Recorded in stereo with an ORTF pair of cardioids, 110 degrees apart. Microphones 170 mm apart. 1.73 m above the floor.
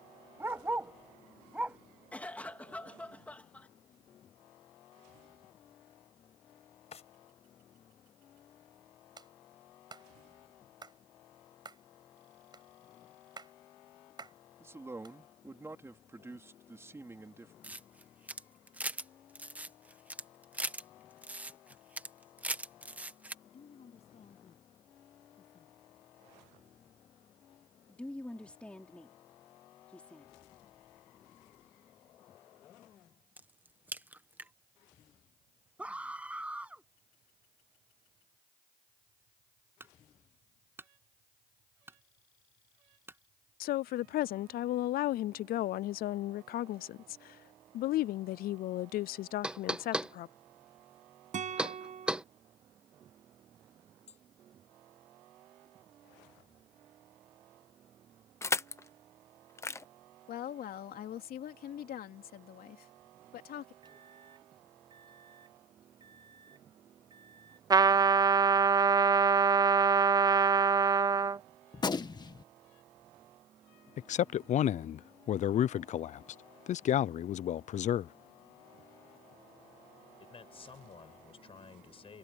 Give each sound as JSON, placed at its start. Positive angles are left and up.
{"t": 0.4, "sound": "a dog barking", "azimuth_deg": -15}
{"t": 2.1, "sound": "a cough", "azimuth_deg": 10}
{"t": 6.9, "sound": "a drawer", "azimuth_deg": 40}
{"t": 9.2, "sound": "a clap", "azimuth_deg": -25}
{"t": 14.6, "sound": "a man speaking", "azimuth_deg": -15}
{"t": 17.6, "sound": "a camera shutter", "azimuth_deg": -10}
{"t": 23.4, "sound": "a woman speaking", "azimuth_deg": 40}
{"t": 27.9, "sound": "a woman speaking", "azimuth_deg": 5}
{"t": 33.4, "sound": "a crack", "azimuth_deg": -10}
{"t": 35.8, "sound": "a scream", "azimuth_deg": -5}
{"t": 39.8, "sound": "a clunk", "azimuth_deg": -15}
{"t": 43.6, "sound": "a woman speaking", "azimuth_deg": 60}
{"t": 49.4, "sound": "knocking", "azimuth_deg": -5}
{"t": 51.3, "sound": "a guitar", "azimuth_deg": -45}
{"t": 54.1, "sound": "tapping", "azimuth_deg": 40}
{"t": 58.4, "sound": "crushing", "azimuth_deg": 15}
{"t": 60.3, "sound": "a woman speaking", "azimuth_deg": 60}
{"t": 63.8, "sound": "a microwave", "azimuth_deg": -30}
{"t": 67.7, "sound": "a trumpet", "azimuth_deg": -20}
{"t": 71.7, "sound": "a gunshot", "azimuth_deg": 25}
{"t": 74.0, "sound": "a man speaking", "azimuth_deg": 45}
{"t": 80.2, "sound": "a man speaking", "azimuth_deg": 35}